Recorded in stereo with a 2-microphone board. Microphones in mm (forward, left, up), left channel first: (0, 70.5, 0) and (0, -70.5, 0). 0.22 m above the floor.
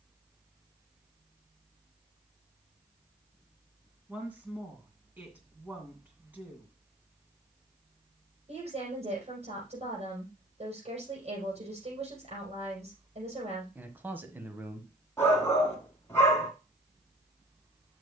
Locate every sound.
4.1 s a woman speaking: 10° right (ahead or behind), 2 m
8.5 s a woman speaking: 50° right (ahead or behind), 6.5 m
13.8 s a man speaking: 10° right (ahead or behind), 1.3 m
15.2 s a shout: 15° left (ahead or behind), 1.8 m